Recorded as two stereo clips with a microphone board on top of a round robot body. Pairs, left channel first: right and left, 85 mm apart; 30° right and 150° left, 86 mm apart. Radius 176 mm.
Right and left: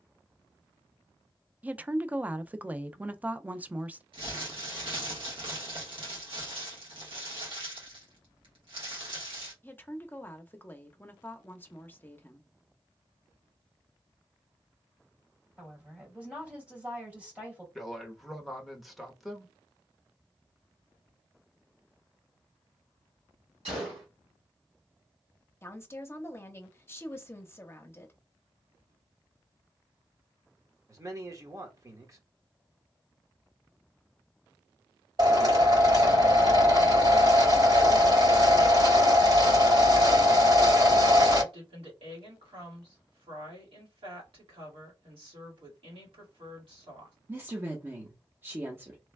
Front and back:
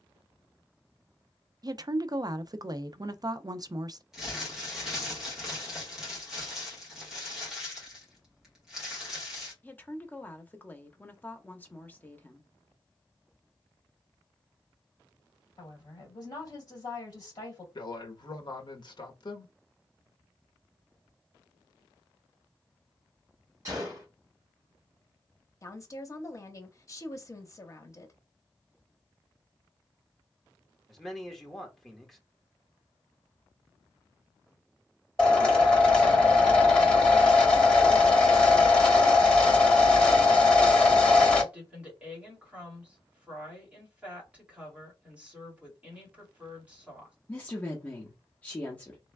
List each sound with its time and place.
1.6 s a woman speaking: 155° left, 0.5 m
4.1 s crumpling: 65° left, 1.7 m
9.6 s a woman speaking: 65° right, 1.0 m
15.6 s a woman speaking: 15° left, 2 m
17.8 s a man speaking: straight ahead, 1.1 m
23.6 s a gunshot: 95° left, 0.5 m
25.6 s a woman speaking: 50° right, 1.0 m
30.9 s a man speaking: 55° left, 1.3 m
35.2 s a drill: 50° left, 2.5 m
41.5 s a woman speaking: 75° left, 2.5 m
47.3 s a woman speaking: 35° left, 1.1 m